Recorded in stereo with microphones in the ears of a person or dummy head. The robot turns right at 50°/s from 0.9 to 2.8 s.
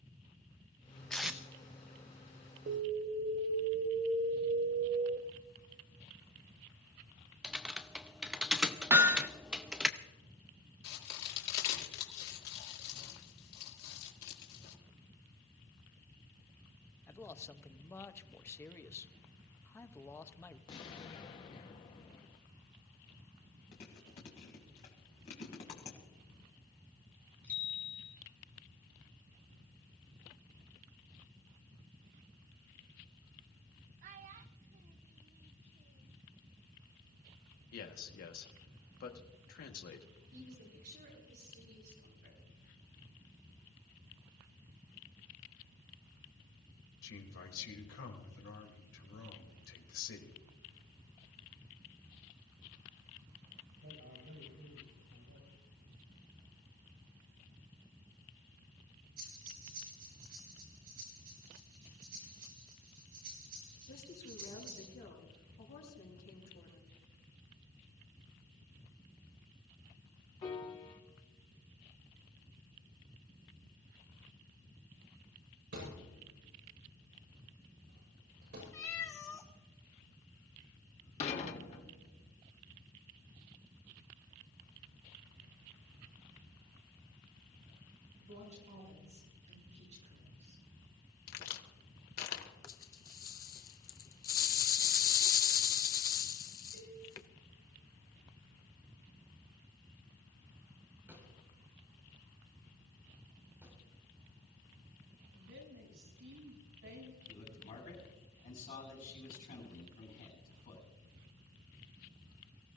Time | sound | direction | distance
1.1 | tape being pulled | 10° left (ahead or behind) | 0.8 m
2.7 | an alarm | 45° right (ahead or behind) | 0.9 m
7.4 | typing on a keyboard | centre (ahead or behind) | 0.6 m
8.9 | hammering | 10° right (ahead or behind) | 1.0 m
10.8 | a crack | 65° left (ahead or behind) | 2.5 m
17.1 | a man speaking | 10° left (ahead or behind) | 0.7 m
20.7 | an explosion | 25° left (ahead or behind) | 0.9 m
23.7 | chewing | 40° left (ahead or behind) | 1.8 m
27.4 | a bicycle bell | 10° left (ahead or behind) | 3 m
34.0 | a child speaking | 40° right (ahead or behind) | 0.5 m
37.7 | a man speaking | 60° left (ahead or behind) | 1.2 m
40.3 | a woman speaking | 55° right (ahead or behind) | 7 m
47.0 | a man speaking | 80° left | 2.5 m
53.8 | a man speaking | 80° right | 4 m
59.2 | breathing | 55° right (ahead or behind) | 6.5 m
63.9 | a woman speaking | 50° left (ahead or behind) | 7 m
70.4 | a piano | 25° left (ahead or behind) | 1.7 m
75.7 | a thud | 60° right (ahead or behind) | 7.5 m
78.7 | a cat meowing | 15° left (ahead or behind) | 1.1 m
81.2 | dishes clattering | 40° left (ahead or behind) | 1.6 m
88.2 | a woman speaking | 40° right (ahead or behind) | 8 m
91.3 | a crack | 55° left (ahead or behind) | 1.9 m
92.6 | a rattle | 20° left (ahead or behind) | 0.7 m
96.7 | a cowbell | 65° right (ahead or behind) | 7 m
101.1 | a thud | 10° right (ahead or behind) | 4.5 m
105.3 | a woman speaking | 70° right (ahead or behind) | 6.5 m
107.3 | a man speaking | 45° left (ahead or behind) | 8.5 m